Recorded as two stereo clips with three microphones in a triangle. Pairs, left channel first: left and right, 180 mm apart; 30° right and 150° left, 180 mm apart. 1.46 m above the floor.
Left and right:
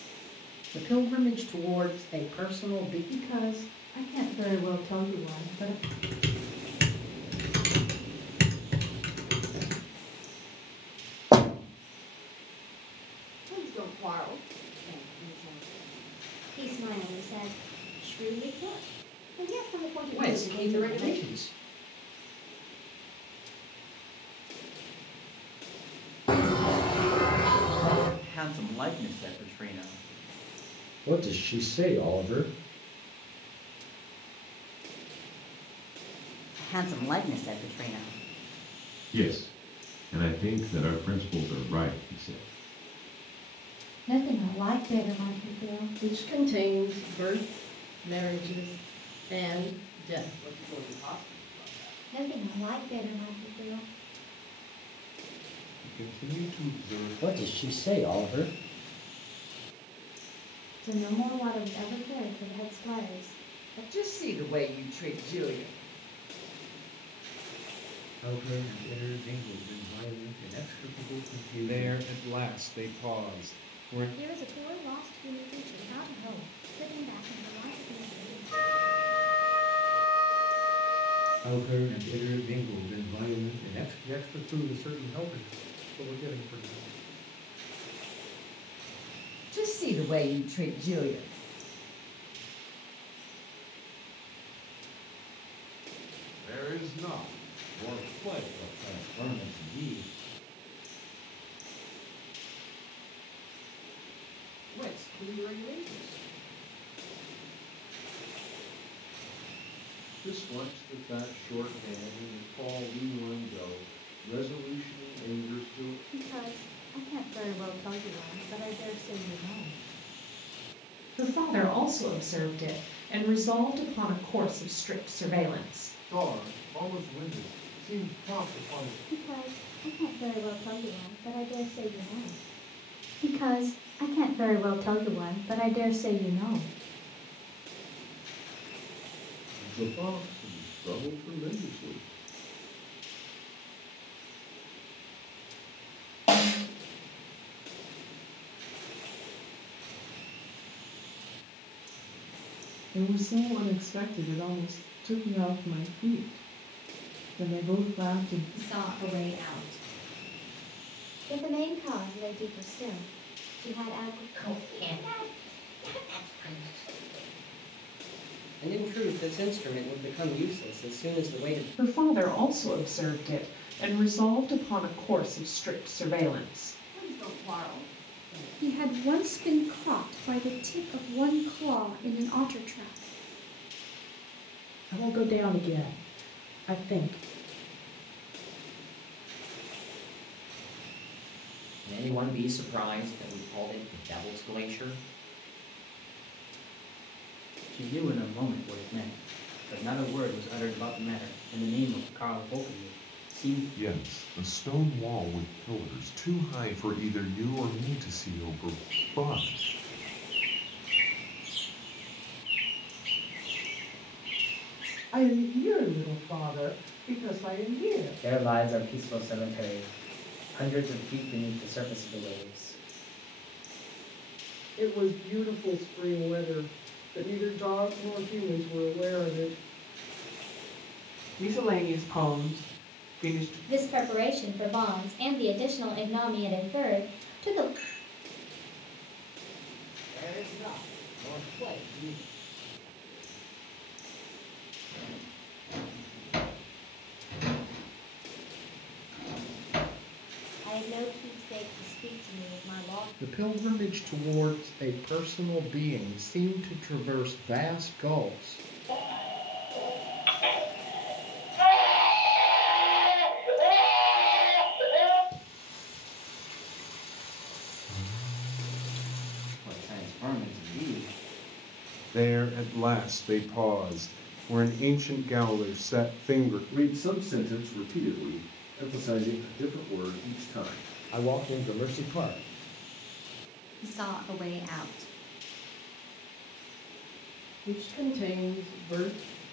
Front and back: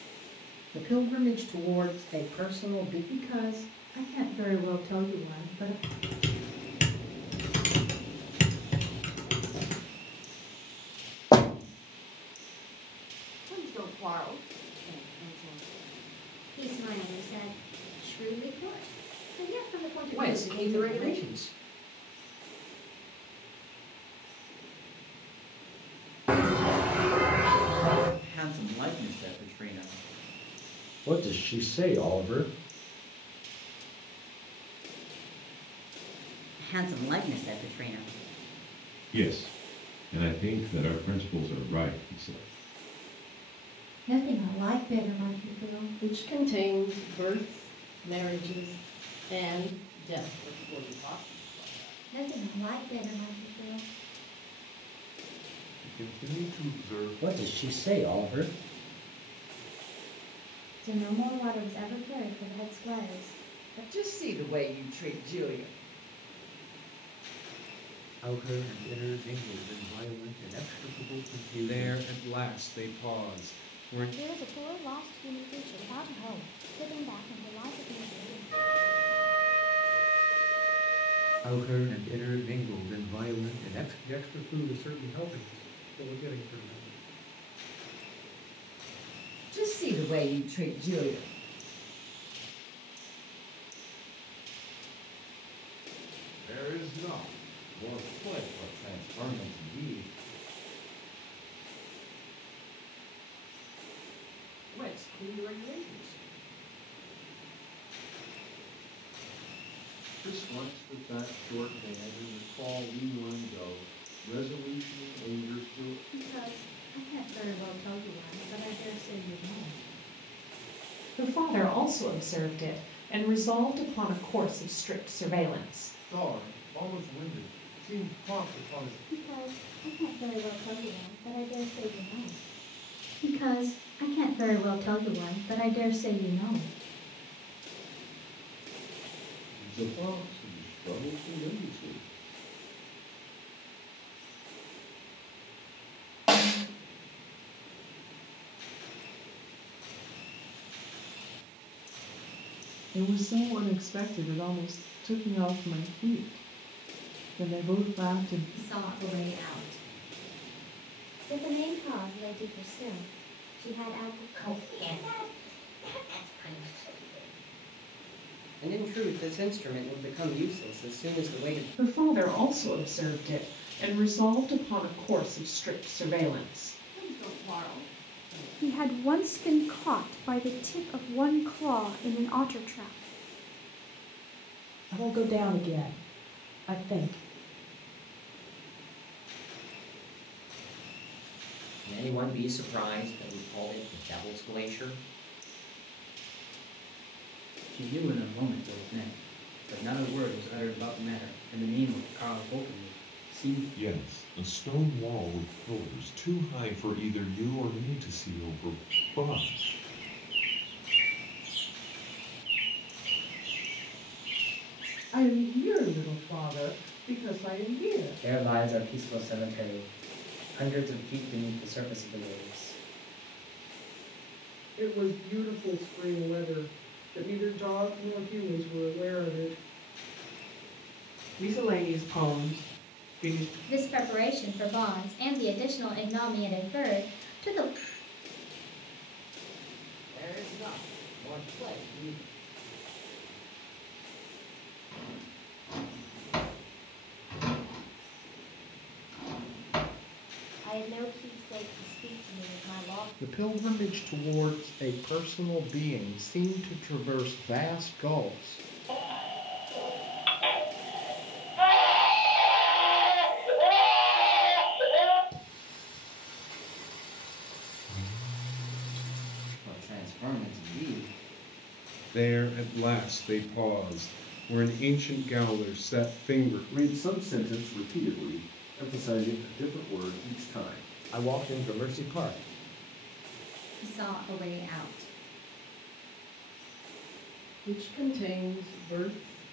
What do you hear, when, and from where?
0.7 s a woman speaking: 175° left, 1.5 m
3.1 s a woman speaking: 130° left, 1.0 m
5.8 s typing on a keyboard: 75° right, 0.7 m
11.3 s a door slam: 60° right, 0.6 m
13.5 s a woman speaking: 140° right, 1.2 m
16.6 s a woman speaking: 35° right, 1.1 m
20.1 s a man speaking: 60° left, 2 m
26.3 s a bell: 80° left, 0.7 m
28.2 s a woman speaking: 175° left, 1.0 m
31.1 s a man speaking: 110° right, 0.9 m
36.6 s a woman speaking: 165° left, 0.7 m
39.1 s a man speaking: 15° right, 2.5 m
44.1 s a woman speaking: 155° left, 2.0 m
46.0 s a woman speaking: 85° right, 1.4 m
50.4 s a man speaking: 15° left, 2.0 m
52.1 s a woman speaking: 40° right, 1.1 m
55.8 s a man speaking: 45° left, 0.8 m
57.2 s a man speaking: 150° left, 0.7 m
60.8 s a woman speaking: 120° left, 1.0 m
63.9 s a woman speaking: 115° left, 1.0 m
68.2 s a man speaking: 60° left, 0.8 m
71.6 s a man speaking: 45° right, 0.7 m
74.2 s a woman speaking: 95° right, 0.6 m
78.5 s a flute: 155° left, 1.7 m
81.4 s a man speaking: 120° right, 0.8 m
84.0 s a man speaking: 20° right, 0.9 m
89.5 s a woman speaking: 20° right, 2.5 m
96.4 s a man speaking: straight ahead, 1.4 m
98.6 s a man speaking: 45° left, 0.6 m
104.7 s a man speaking: 70° left, 1.6 m
110.2 s a man speaking: 35° left, 1.4 m
116.1 s a woman speaking: 10° right, 1.0 m
121.2 s a woman speaking: 75° right, 1.3 m
126.1 s a man speaking: 20° right, 1.8 m
129.1 s a woman speaking: 20° left, 0.5 m
133.2 s a woman speaking: 15° right, 1.1 m
139.6 s a man speaking: 15° right, 1.8 m
146.3 s a snare drum: 65° left, 1.2 m
152.9 s a woman speaking: 140° right, 0.7 m
158.5 s a woman speaking: 50° right, 1.6 m
161.3 s a woman speaking: 15° right, 2.5 m
164.3 s laughter: 55° left, 1.9 m
168.6 s a man speaking: 120° left, 0.9 m
171.8 s a woman speaking: 155° left, 1.4 m
176.9 s a woman speaking: 10° right, 2.5 m
178.6 s a woman speaking: 110° right, 0.5 m
184.9 s a woman speaking: 80° left, 0.8 m
191.9 s a man speaking: 50° right, 0.9 m
197.7 s a man speaking: 150° left, 1.4 m
203.8 s a man speaking: 20° left, 0.7 m
208.9 s a bird: straight behind, 2 m
215.1 s a woman speaking: 10° right, 2 m
218.2 s a man speaking: 170° left, 1.3 m
224.8 s a woman speaking: 160° left, 1.7 m
231.4 s a woman speaking: 10° left, 1.1 m
233.7 s a woman speaking: 35° right, 0.9 m
237.8 s a rattle: 30° right, 1.9 m
240.1 s a man speaking: 40° left, 1.9 m
244.9 s a drawer: 95° right, 2.5 m
250.6 s a woman speaking: 30° left, 0.8 m
253.2 s a woman speaking: 65° right, 0.6 m
258.9 s a baby crying: 60° left, 1.2 m
265.3 s singing: 30° left, 0.6 m
269.6 s a man speaking: 170° right, 1.5 m
272.1 s a man speaking: 15° right, 0.6 m
276.7 s a man speaking: 100° right, 1.2 m
281.1 s a man speaking: 40° left, 0.6 m
283.8 s a woman speaking: straight behind, 0.9 m
287.6 s a woman speaking: 10° left, 2.0 m